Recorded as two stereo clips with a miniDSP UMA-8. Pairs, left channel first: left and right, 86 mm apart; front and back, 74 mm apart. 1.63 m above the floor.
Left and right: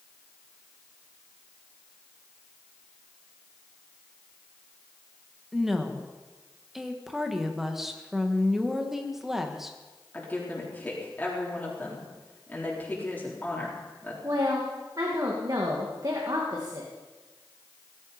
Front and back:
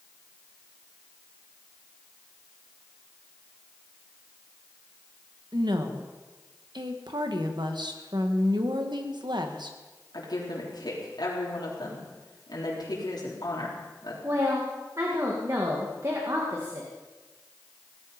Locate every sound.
5.5 s a woman speaking: straight behind, 1.7 m
10.1 s a woman speaking: 15° left, 3.5 m
14.2 s a woman speaking: 135° right, 2 m